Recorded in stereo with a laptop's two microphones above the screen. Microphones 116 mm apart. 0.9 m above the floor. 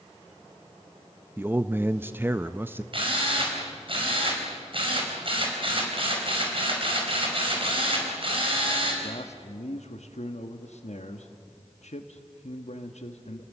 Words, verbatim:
The old man's terror must have... Grass and leaves were strewn over the snares, chips, hewn branches, and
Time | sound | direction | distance
1.4 | a man speaking | 20° right (ahead or behind) | 0.6 m
2.9 | a drill | 50° right (ahead or behind) | 5.5 m
9.0 | a man speaking | 75° left (ahead or behind) | 1.1 m